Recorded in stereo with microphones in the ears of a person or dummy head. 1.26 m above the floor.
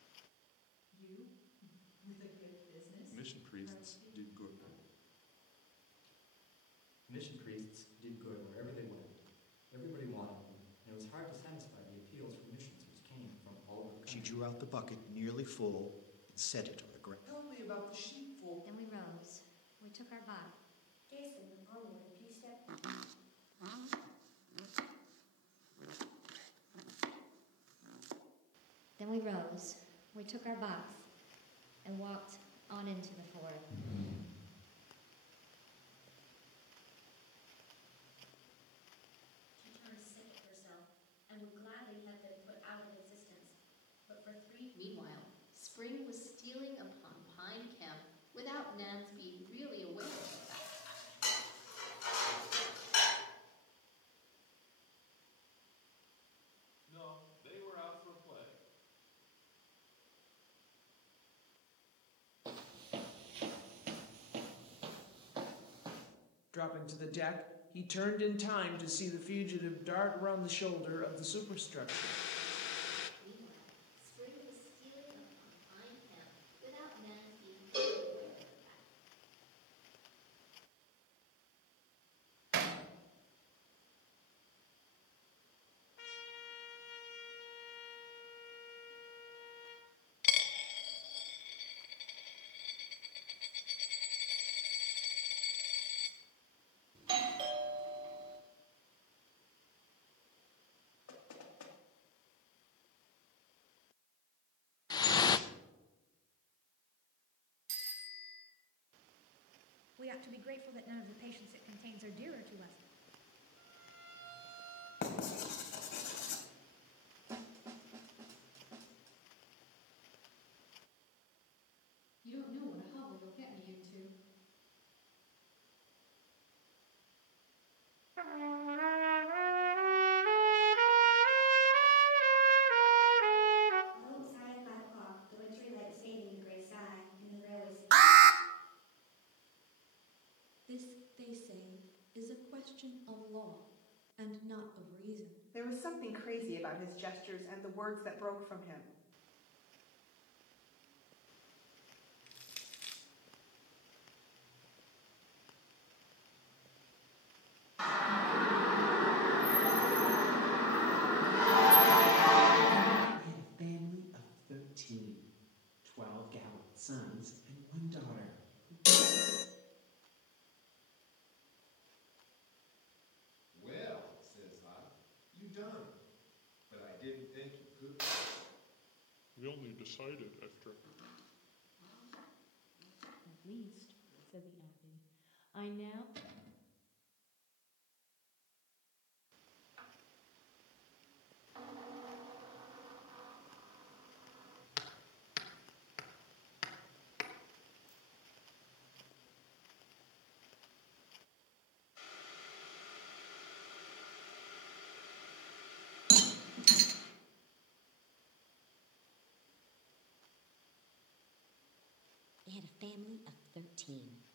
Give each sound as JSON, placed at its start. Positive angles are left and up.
{"t": 0.9, "sound": "a woman speaking", "side_deg": 75, "distance_m": 9.0}
{"t": 3.1, "sound": "a man speaking", "side_deg": 70, "distance_m": 1.6}
{"t": 4.6, "sound": "a cupboard door", "side_deg": 80, "distance_m": 8.0}
{"t": 7.1, "sound": "a man speaking", "side_deg": 75, "distance_m": 4.0}
{"t": 14.1, "sound": "a man speaking", "side_deg": 85, "distance_m": 1.1}
{"t": 17.3, "sound": "a woman speaking", "side_deg": 70, "distance_m": 5.5}
{"t": 18.6, "sound": "a woman speaking", "side_deg": 65, "distance_m": 2.0}
{"t": 21.1, "sound": "a woman speaking", "side_deg": 45, "distance_m": 5.0}
{"t": 22.7, "sound": "chopping", "side_deg": -70, "distance_m": 0.7}
{"t": 29.0, "sound": "a woman speaking", "side_deg": -40, "distance_m": 1.9}
{"t": 33.7, "sound": "breathing", "side_deg": 50, "distance_m": 5.5}
{"t": 39.6, "sound": "a woman speaking", "side_deg": 85, "distance_m": 8.0}
{"t": 44.7, "sound": "a woman speaking", "side_deg": 15, "distance_m": 3.5}
{"t": 50.0, "sound": "dishes clattering", "side_deg": 85, "distance_m": 9.0}
{"t": 56.9, "sound": "a man speaking", "side_deg": 35, "distance_m": 3.5}
{"t": 62.5, "sound": "footsteps", "side_deg": -20, "distance_m": 1.9}
{"t": 66.5, "sound": "a woman speaking", "side_deg": 45, "distance_m": 1.7}
{"t": 71.9, "sound": "boiling", "side_deg": 60, "distance_m": 1.0}
{"t": 73.2, "sound": "a woman speaking", "side_deg": -60, "distance_m": 3.0}
{"t": 77.7, "sound": "a cowbell", "side_deg": -35, "distance_m": 6.5}
{"t": 82.5, "sound": "hammering", "side_deg": -65, "distance_m": 1.7}
{"t": 86.0, "sound": "a trumpet", "side_deg": 50, "distance_m": 2.0}
{"t": 90.2, "sound": "a dropped coin", "side_deg": 30, "distance_m": 0.8}
{"t": 97.0, "sound": "a doorbell", "side_deg": -30, "distance_m": 2.0}
{"t": 101.1, "sound": "knocking", "side_deg": 85, "distance_m": 2.5}
{"t": 104.9, "sound": "dripping", "side_deg": 15, "distance_m": 0.6}
{"t": 107.7, "sound": "a bicycle bell", "side_deg": -55, "distance_m": 4.0}
{"t": 110.0, "sound": "a woman speaking", "side_deg": -55, "distance_m": 1.4}
{"t": 113.6, "sound": "a violin", "side_deg": -75, "distance_m": 3.5}
{"t": 115.0, "sound": "writing", "side_deg": 60, "distance_m": 3.0}
{"t": 117.3, "sound": "a snare drum", "side_deg": -15, "distance_m": 0.9}
{"t": 122.2, "sound": "a woman speaking", "side_deg": 50, "distance_m": 9.0}
{"t": 128.2, "sound": "a trumpet", "side_deg": -45, "distance_m": 0.5}
{"t": 133.9, "sound": "a woman speaking", "side_deg": 55, "distance_m": 6.0}
{"t": 137.9, "sound": "an alarm", "side_deg": -65, "distance_m": 1.2}
{"t": 140.7, "sound": "a woman speaking", "side_deg": -60, "distance_m": 2.5}
{"t": 145.5, "sound": "a woman speaking", "side_deg": 10, "distance_m": 2.5}
{"t": 152.3, "sound": "crushing", "side_deg": 0, "distance_m": 0.9}
{"t": 157.8, "sound": "a siren", "side_deg": -5, "distance_m": 7.5}
{"t": 163.2, "sound": "a woman speaking", "side_deg": -55, "distance_m": 2.5}
{"t": 168.8, "sound": "a chime", "side_deg": 40, "distance_m": 0.6}
{"t": 173.5, "sound": "a man speaking", "side_deg": 65, "distance_m": 9.0}
{"t": 178.0, "sound": "a gunshot", "side_deg": -10, "distance_m": 7.0}
{"t": 179.4, "sound": "a man speaking", "side_deg": 45, "distance_m": 1.0}
{"t": 180.8, "sound": "chopping", "side_deg": 60, "distance_m": 4.0}
{"t": 183.2, "sound": "a woman speaking", "side_deg": 30, "distance_m": 1.4}
{"t": 186.2, "sound": "a cupboard door", "side_deg": -65, "distance_m": 2.5}
{"t": 189.8, "sound": "a squeak", "side_deg": -35, "distance_m": 1.0}
{"t": 194.8, "sound": "hammering", "side_deg": 50, "distance_m": 1.3}
{"t": 197.9, "sound": "a ringtone", "side_deg": 80, "distance_m": 9.0}
{"t": 202.0, "sound": "boiling", "side_deg": 75, "distance_m": 3.5}
{"t": 206.1, "sound": "a rattle", "side_deg": -55, "distance_m": 1.6}
{"t": 212.5, "sound": "a woman speaking", "side_deg": -35, "distance_m": 0.9}